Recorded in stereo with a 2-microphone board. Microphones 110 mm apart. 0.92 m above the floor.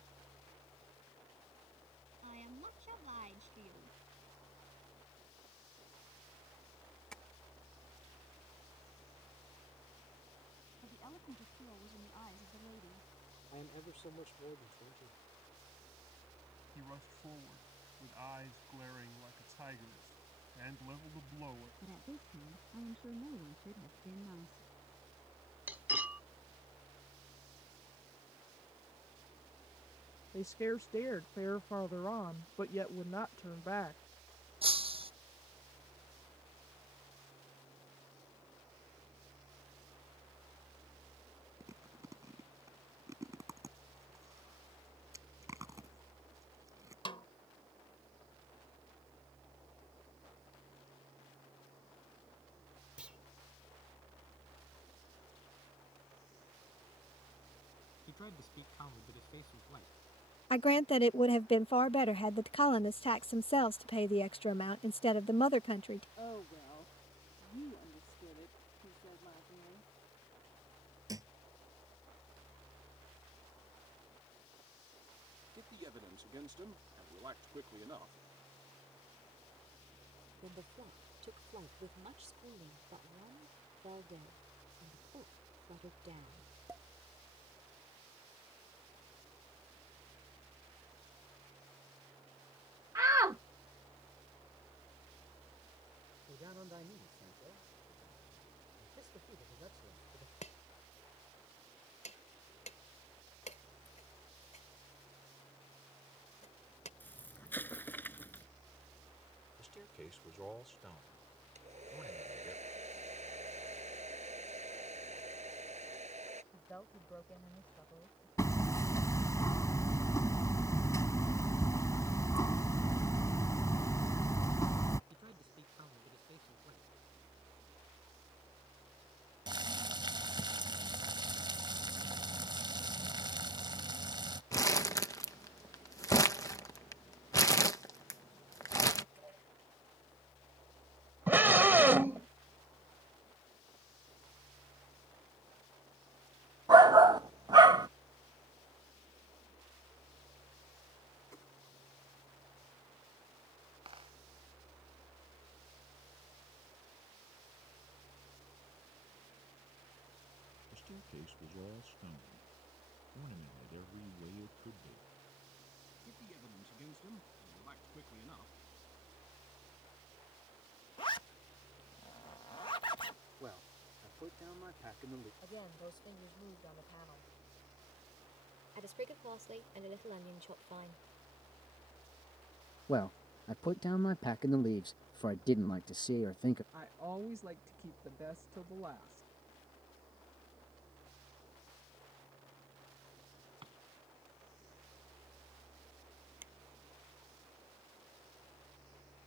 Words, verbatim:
I am much obliged to you. But the eloquent appeal was in the eyes of the lady. I am ever so much more than twenty. He rushed forward, with eyes glaring like a tiger's, and leveled a blow at... But at this time, I am sure no one could have been nicer. They scarce dared fare farther on, but yet would not turn back. He tried to speak calmly, but his face was white. I grant that it would have been far better had the colonists taxed themselves to pay the extra amount instead of the mother country. Oh, well, you understood it, he said laughingly. Get the evidence against him, and we'll act quickly enough. Then the flock took flight with much screaming, but one fell dead, and the book fluttered down. Go down on thy knees, Sancho, and kiss the feet of his Excellency. The staircase was all stone. His belt had broken in his troubles. The staircase was all stone, ornamented every way it could be. Get the evidence against him, and we'll act quickly enough. Well, I put down my pack in the lid. Again, those fingers moved on the panel. Add a sprig of parsley and a little onion chopped fine. Well, I put down my pack in the leaves, for I didn't like to see or think of... I always like to keep the best till the last.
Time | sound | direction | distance
2.2 | a woman speaking | 85° right | ?
7.1 | tapping | 5° left (ahead or behind) | ?
10.8 | a woman speaking | 30° left (ahead or behind) | ?
13.5 | a man speaking | 80° left | ?
16.8 | a man speaking | 25° right (ahead or behind) | ?
21.8 | a woman speaking | 5° right (ahead or behind) | ?
25.7 | cutlery clinking | 15° right (ahead or behind) | ?
30.3 | a woman speaking | 25° left (ahead or behind) | ?
34.6 | breaking glass | 55° right (ahead or behind) | ?
41.6 | chewing | 25° right (ahead or behind) | ?
47.0 | a snare drum | 45° left (ahead or behind) | ?
53.0 | a clunk | 10° right (ahead or behind) | ?
58.1 | a man speaking | 35° left (ahead or behind) | ?
60.5 | a woman speaking | 55° left (ahead or behind) | ?
66.2 | a woman speaking | 55° left (ahead or behind) | ?
71.1 | a thud | 30° right (ahead or behind) | ?
75.5 | a man speaking | 35° right (ahead or behind) | ?
80.4 | a woman speaking | 65° right (ahead or behind) | ?
86.7 | a pop | 25° right (ahead or behind) | ?
93.0 | a shout | 25° right (ahead or behind) | ?
96.3 | a man speaking | 35° right (ahead or behind) | ?
100.4 | chopping | 80° left | ?
107.0 | an explosion | 15° left (ahead or behind) | ?
109.6 | a man speaking | 5° left (ahead or behind) | ?
111.5 | a hair dryer | 80° right | ?
116.5 | a woman speaking | 10° left (ahead or behind) | ?
118.4 | hammering | 25° left (ahead or behind) | ?
125.1 | a man speaking | 45° right (ahead or behind) | ?
129.5 | boiling | 40° right (ahead or behind) | ?
134.5 | crumpling | 30° left (ahead or behind) | ?
139.2 | dishes clattering | 15° right (ahead or behind) | ?
141.3 | a scream | 15° right (ahead or behind) | ?
146.7 | a shout | 35° right (ahead or behind) | ?
151.3 | a whoosh | 25° left (ahead or behind) | ?
153.8 | a dropped coin | 50° right (ahead or behind) | ?
160.7 | a man speaking | 80° right | ?
166.0 | a man speaking | 5° left (ahead or behind) | ?
171.0 | a zipper | 45° left (ahead or behind) | ?
173.4 | a man speaking | 25° right (ahead or behind) | ?
175.4 | a woman speaking | 40° left (ahead or behind) | ?
178.8 | a woman speaking | 80° right | ?
182.9 | a man speaking | 40° left (ahead or behind) | ?
186.7 | a woman speaking | 20° right (ahead or behind) | ?
193.6 | a drawer | 50° right (ahead or behind) | ?
196.4 | a finger snap | 15° right (ahead or behind) | ?